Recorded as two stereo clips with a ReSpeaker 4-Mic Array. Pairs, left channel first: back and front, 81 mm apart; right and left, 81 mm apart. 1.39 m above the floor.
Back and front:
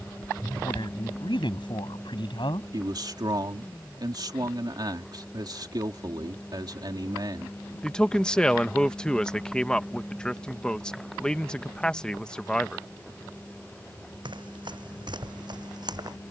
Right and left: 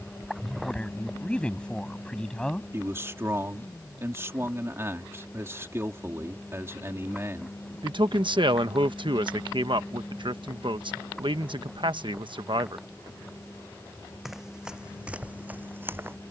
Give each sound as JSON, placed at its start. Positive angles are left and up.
{"t": 0.6, "sound": "a woman speaking", "azimuth_deg": -165}
{"t": 2.7, "sound": "a man speaking", "azimuth_deg": 30}
{"t": 7.8, "sound": "a man speaking", "azimuth_deg": 100}
{"t": 14.2, "sound": "running footsteps", "azimuth_deg": 5}